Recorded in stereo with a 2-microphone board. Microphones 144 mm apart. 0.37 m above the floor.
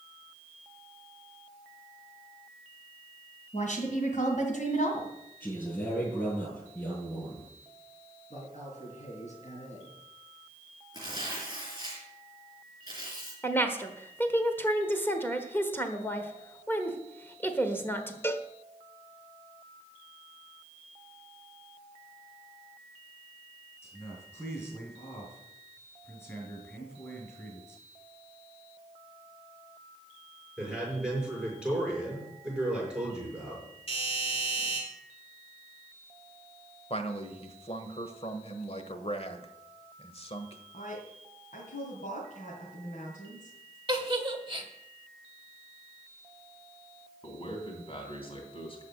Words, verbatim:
Why should it be recalled by the dream at all? She is a very grown-up young woman. Like Alfred Hayes, M A And Master, thinking of turning dissenter at his time of life, when, if it is not to... Enough. Please leave off. Prince Andrew painfully entreated. If it hadn't been for Victoria, the girl I told you about. Finally, he flung her from him like a rag and sunk. I... I killed a bobcat up in the mountains. But where could batteries like those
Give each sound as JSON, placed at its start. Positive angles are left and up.
{"t": 3.5, "sound": "a woman speaking", "side_deg": 60, "distance_m": 2.5}
{"t": 5.4, "sound": "a man speaking", "side_deg": 15, "distance_m": 5.5}
{"t": 8.3, "sound": "a man speaking", "side_deg": 50, "distance_m": 6.0}
{"t": 10.9, "sound": "tearing paper", "side_deg": -30, "distance_m": 5.0}
{"t": 13.4, "sound": "a woman speaking", "side_deg": 15, "distance_m": 1.2}
{"t": 18.2, "sound": "a cowbell", "side_deg": 15, "distance_m": 0.7}
{"t": 23.8, "sound": "a man speaking", "side_deg": 15, "distance_m": 4.5}
{"t": 30.6, "sound": "a man speaking", "side_deg": -5, "distance_m": 6.5}
{"t": 33.9, "sound": "a doorbell", "side_deg": 40, "distance_m": 5.5}
{"t": 36.9, "sound": "a man speaking", "side_deg": 45, "distance_m": 1.2}
{"t": 40.7, "sound": "a woman speaking", "side_deg": 60, "distance_m": 2.0}
{"t": 43.9, "sound": "a giggle", "side_deg": -35, "distance_m": 1.3}
{"t": 47.2, "sound": "a man speaking", "side_deg": 40, "distance_m": 3.5}